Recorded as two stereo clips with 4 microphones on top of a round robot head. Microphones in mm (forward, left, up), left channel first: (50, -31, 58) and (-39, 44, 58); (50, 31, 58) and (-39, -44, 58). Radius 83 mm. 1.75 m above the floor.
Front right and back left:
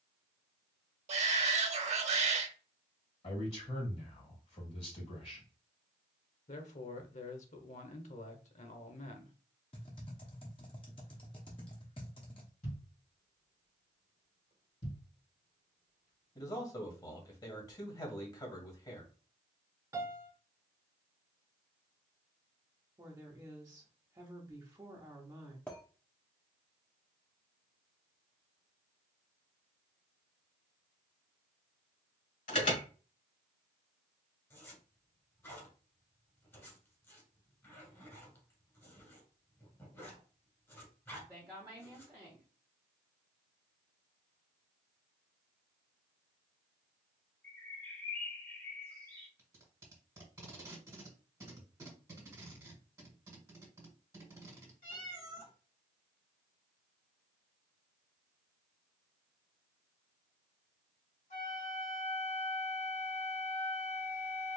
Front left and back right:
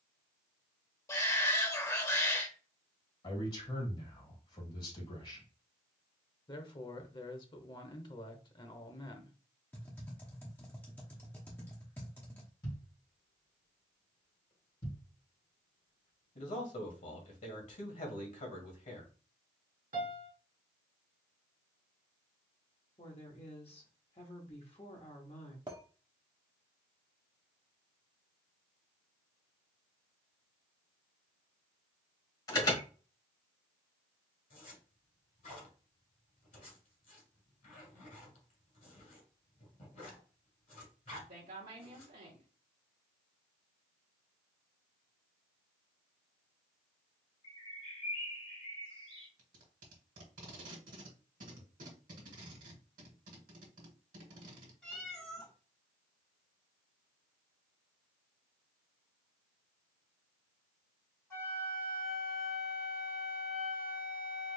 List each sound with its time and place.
1.1 s a shout: 110° left, 0.8 m
3.2 s a man speaking: 5° right, 2.5 m
6.5 s a man speaking: 15° right, 0.9 m
9.7 s typing on a keyboard: 25° right, 0.7 m
12.6 s a thud: 15° right, 1.9 m
16.4 s a man speaking: 15° left, 1.7 m
19.9 s a piano: 155° right, 1.1 m
23.0 s a woman speaking: 80° left, 1.0 m
25.7 s a clink: 110° right, 0.8 m
32.5 s an alarm: 20° right, 1.5 m
34.5 s a zipper: 30° left, 2.5 m
41.1 s a woman speaking: 145° right, 1.3 m
47.4 s a bird: 25° left, 0.6 m
49.4 s tape being pulled: 155° right, 1.6 m
54.8 s a cat meowing: 40° right, 2.5 m
61.3 s a flute: 25° right, 3 m